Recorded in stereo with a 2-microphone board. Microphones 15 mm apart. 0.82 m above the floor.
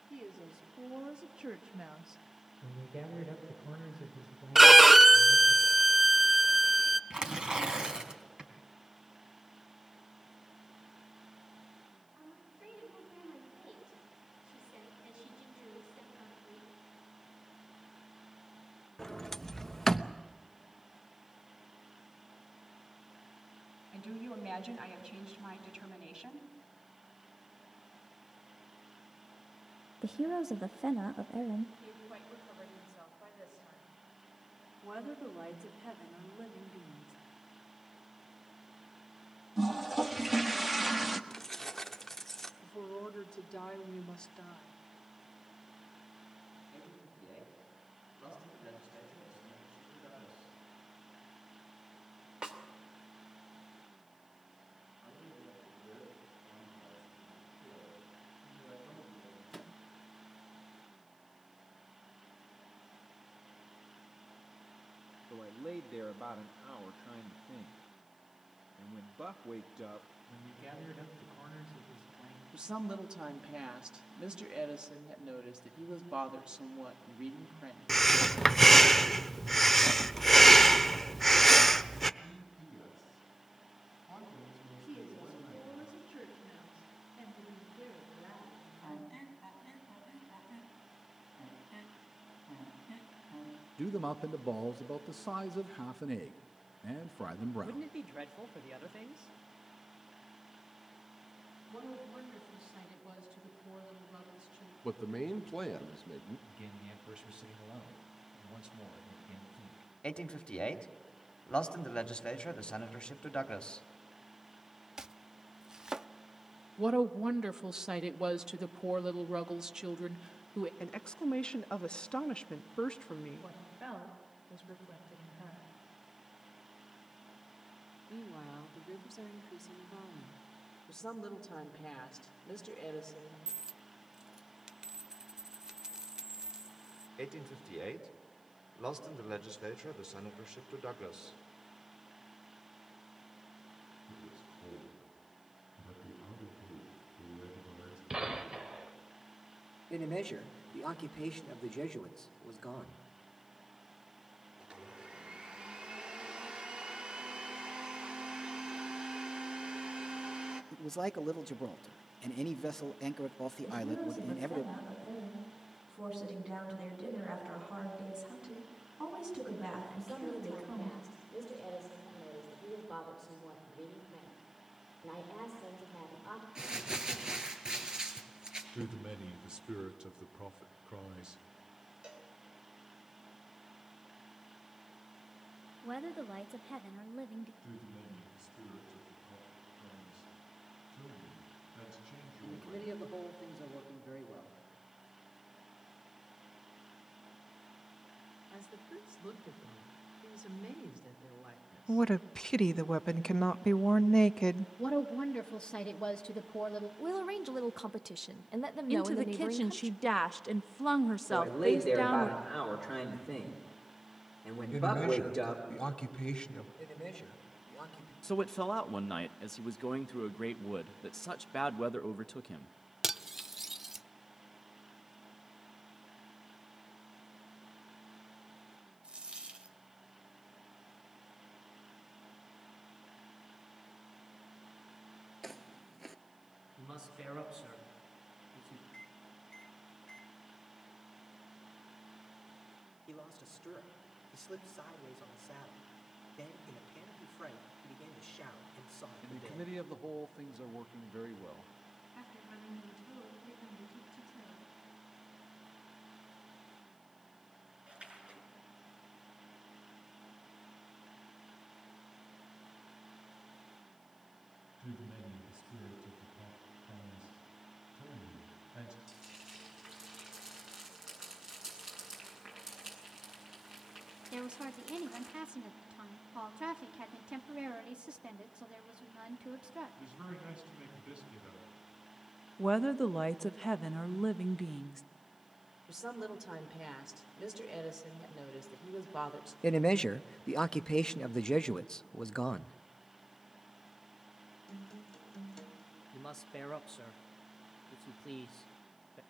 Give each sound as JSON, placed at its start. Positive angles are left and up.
{"t": 0.1, "sound": "a woman speaking", "side_deg": -60, "distance_m": 2.0}
{"t": 2.6, "sound": "a man speaking", "side_deg": -40, "distance_m": 3.5}
{"t": 4.5, "sound": "a violin", "side_deg": -10, "distance_m": 0.5}
{"t": 7.1, "sound": "tearing paper", "side_deg": -45, "distance_m": 3.5}
{"t": 12.1, "sound": "a woman speaking", "side_deg": -80, "distance_m": 9.0}
{"t": 19.0, "sound": "a sliding door", "side_deg": 15, "distance_m": 0.9}
{"t": 23.9, "sound": "a woman speaking", "side_deg": -35, "distance_m": 4.5}
{"t": 30.0, "sound": "a woman speaking", "side_deg": -20, "distance_m": 0.8}
{"t": 31.8, "sound": "a woman speaking", "side_deg": -45, "distance_m": 4.5}
{"t": 34.8, "sound": "a woman speaking", "side_deg": -50, "distance_m": 2.5}
{"t": 39.6, "sound": "a toilet flushing", "side_deg": -5, "distance_m": 1.5}
{"t": 41.3, "sound": "keys jangling", "side_deg": 20, "distance_m": 1.3}
{"t": 42.6, "sound": "a woman speaking", "side_deg": 50, "distance_m": 1.4}
{"t": 46.7, "sound": "a man speaking", "side_deg": -75, "distance_m": 9.5}
{"t": 52.4, "sound": "a snare drum", "side_deg": -55, "distance_m": 2.5}
{"t": 55.0, "sound": "a man speaking", "side_deg": -35, "distance_m": 8.5}
{"t": 59.5, "sound": "a microwave", "side_deg": 5, "distance_m": 0.9}
{"t": 65.3, "sound": "a man speaking", "side_deg": -30, "distance_m": 0.8}
{"t": 70.3, "sound": "a man speaking", "side_deg": -50, "distance_m": 5.0}
{"t": 72.5, "sound": "a woman speaking", "side_deg": -55, "distance_m": 1.7}
{"t": 77.9, "sound": "breathing", "side_deg": 10, "distance_m": 0.9}
{"t": 82.2, "sound": "a man speaking", "side_deg": -10, "distance_m": 8.5}
{"t": 84.9, "sound": "a woman speaking", "side_deg": -70, "distance_m": 9.5}
{"t": 88.8, "sound": "a squeak", "side_deg": 0, "distance_m": 5.0}
{"t": 93.8, "sound": "a man speaking", "side_deg": 0, "distance_m": 0.8}
{"t": 97.6, "sound": "a man speaking", "side_deg": -45, "distance_m": 1.1}
{"t": 101.7, "sound": "a woman speaking", "side_deg": -70, "distance_m": 6.5}
{"t": 104.8, "sound": "a man speaking", "side_deg": 20, "distance_m": 1.0}
{"t": 106.5, "sound": "a man speaking", "side_deg": -60, "distance_m": 4.0}
{"t": 110.0, "sound": "a man speaking", "side_deg": 75, "distance_m": 1.6}
{"t": 115.0, "sound": "chopping", "side_deg": -35, "distance_m": 0.5}
{"t": 116.8, "sound": "a woman speaking", "side_deg": -35, "distance_m": 0.9}
{"t": 120.8, "sound": "a woman speaking", "side_deg": 60, "distance_m": 0.8}
{"t": 123.4, "sound": "a woman speaking", "side_deg": -40, "distance_m": 3.5}
{"t": 128.1, "sound": "a woman speaking", "side_deg": 10, "distance_m": 1.5}
{"t": 130.9, "sound": "a woman speaking", "side_deg": 35, "distance_m": 2.0}
{"t": 133.5, "sound": "a dropped coin", "side_deg": -35, "distance_m": 1.0}
{"t": 137.2, "sound": "a man speaking", "side_deg": -35, "distance_m": 2.0}
{"t": 144.1, "sound": "a man speaking", "side_deg": -75, "distance_m": 8.0}
{"t": 148.1, "sound": "a gunshot", "side_deg": -55, "distance_m": 2.5}
{"t": 149.9, "sound": "a man speaking", "side_deg": 25, "distance_m": 1.8}
{"t": 154.6, "sound": "a blender", "side_deg": -65, "distance_m": 2.5}
{"t": 160.7, "sound": "a man speaking", "side_deg": 20, "distance_m": 0.7}
{"t": 163.6, "sound": "a woman speaking", "side_deg": -45, "distance_m": 9.0}
{"t": 170.0, "sound": "a woman speaking", "side_deg": 0, "distance_m": 4.0}
{"t": 176.6, "sound": "crumpling", "side_deg": -50, "distance_m": 3.0}
{"t": 178.7, "sound": "a man speaking", "side_deg": -55, "distance_m": 2.0}
{"t": 182.0, "sound": "a cowbell", "side_deg": -60, "distance_m": 3.5}
{"t": 185.8, "sound": "a woman speaking", "side_deg": -20, "distance_m": 1.1}
{"t": 187.6, "sound": "a man speaking", "side_deg": -45, "distance_m": 8.5}
{"t": 192.4, "sound": "a man speaking", "side_deg": 0, "distance_m": 2.5}
{"t": 198.5, "sound": "a woman speaking", "side_deg": -65, "distance_m": 3.0}
{"t": 201.9, "sound": "a woman speaking", "side_deg": 35, "distance_m": 0.5}
{"t": 204.8, "sound": "a woman speaking", "side_deg": 60, "distance_m": 1.1}
{"t": 207.0, "sound": "a woman speaking", "side_deg": -15, "distance_m": 0.7}
{"t": 208.9, "sound": "a woman speaking", "side_deg": 10, "distance_m": 0.7}
{"t": 211.3, "sound": "a man speaking", "side_deg": -10, "distance_m": 3.0}
{"t": 214.7, "sound": "a man speaking", "side_deg": 55, "distance_m": 2.5}
{"t": 216.8, "sound": "a man speaking", "side_deg": 25, "distance_m": 3.0}
{"t": 218.2, "sound": "a man speaking", "side_deg": 20, "distance_m": 0.6}
{"t": 223.0, "sound": "cutlery clinking", "side_deg": -20, "distance_m": 0.5}
{"t": 229.0, "sound": "a dropped coin", "side_deg": -80, "distance_m": 2.0}
{"t": 235.4, "sound": "footsteps", "side_deg": 5, "distance_m": 0.9}
{"t": 236.8, "sound": "a man speaking", "side_deg": -50, "distance_m": 7.5}
{"t": 238.9, "sound": "a microwave", "side_deg": 50, "distance_m": 1.5}
{"t": 243.1, "sound": "a man speaking", "side_deg": 0, "distance_m": 2.5}
{"t": 249.2, "sound": "a man speaking", "side_deg": -30, "distance_m": 1.0}
{"t": 252.2, "sound": "a woman speaking", "side_deg": -25, "distance_m": 7.5}
{"t": 257.9, "sound": "a splash", "side_deg": -85, "distance_m": 5.5}
{"t": 264.8, "sound": "a man speaking", "side_deg": -50, "distance_m": 6.5}
{"t": 269.1, "sound": "frying", "side_deg": -35, "distance_m": 8.5}
{"t": 274.3, "sound": "a woman speaking", "side_deg": -70, "distance_m": 1.6}
{"t": 280.0, "sound": "a man speaking", "side_deg": -85, "distance_m": 6.0}
{"t": 282.6, "sound": "a woman speaking", "side_deg": 15, "distance_m": 0.7}
{"t": 285.9, "sound": "a woman speaking", "side_deg": -30, "distance_m": 2.5}
{"t": 289.6, "sound": "a man speaking", "side_deg": 40, "distance_m": 0.6}
{"t": 294.7, "sound": "a guitar", "side_deg": 25, "distance_m": 2.0}
{"t": 296.1, "sound": "a man speaking", "side_deg": 25, "distance_m": 0.7}